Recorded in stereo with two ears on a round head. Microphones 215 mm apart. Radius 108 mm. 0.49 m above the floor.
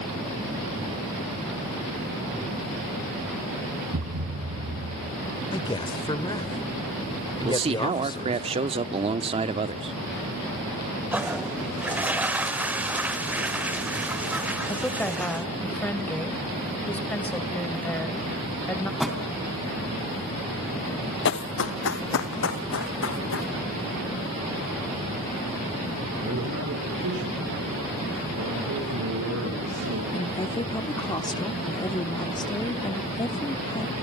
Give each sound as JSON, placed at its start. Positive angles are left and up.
{"t": 3.9, "sound": "a thud", "side_deg": -85, "distance_m": 2.5}
{"t": 5.5, "sound": "a man speaking", "side_deg": 20, "distance_m": 2.0}
{"t": 7.5, "sound": "a man speaking", "side_deg": -25, "distance_m": 0.8}
{"t": 11.1, "sound": "a toilet flushing", "side_deg": -5, "distance_m": 1.1}
{"t": 14.7, "sound": "a woman speaking", "side_deg": 5, "distance_m": 2.0}
{"t": 19.0, "sound": "a door slam", "side_deg": 0, "distance_m": 3.5}
{"t": 21.2, "sound": "running footsteps", "side_deg": 50, "distance_m": 1.0}
{"t": 26.2, "sound": "a man speaking", "side_deg": -60, "distance_m": 9.5}
{"t": 30.1, "sound": "a woman speaking", "side_deg": 15, "distance_m": 0.7}